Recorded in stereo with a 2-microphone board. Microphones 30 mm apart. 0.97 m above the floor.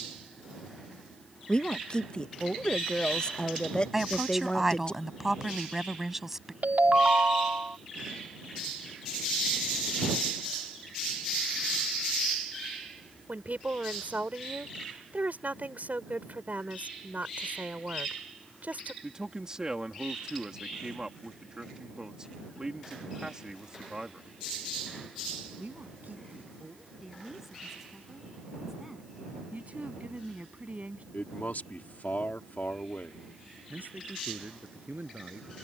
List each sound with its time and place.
1.5 s a woman speaking: 30° left (ahead or behind)
3.9 s a woman speaking: 10° right (ahead or behind)
6.6 s a ringtone: 65° right (ahead or behind)
13.3 s a woman speaking: 65° right (ahead or behind)
19.0 s a man speaking: 25° right (ahead or behind)
25.6 s a woman speaking: 75° right (ahead or behind)
27.0 s a woman speaking: 10° right (ahead or behind)
29.5 s a woman speaking: 55° right (ahead or behind)
31.1 s a man speaking: 75° left (ahead or behind)
33.7 s a man speaking: 80° right